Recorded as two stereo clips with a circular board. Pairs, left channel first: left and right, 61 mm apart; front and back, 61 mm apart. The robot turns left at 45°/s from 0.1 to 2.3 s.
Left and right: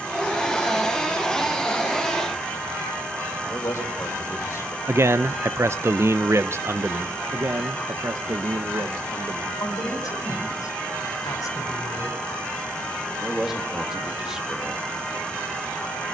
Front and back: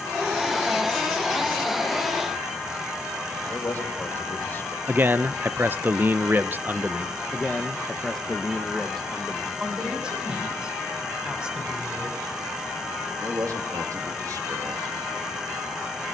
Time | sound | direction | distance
3.5 | a man speaking | 50° left | 2 m
4.9 | a man speaking | 125° right | 0.5 m
7.3 | a man speaking | 80° right | 0.9 m
9.6 | a woman speaking | 105° left | 3.5 m
13.2 | a man speaking | 170° right | 2.5 m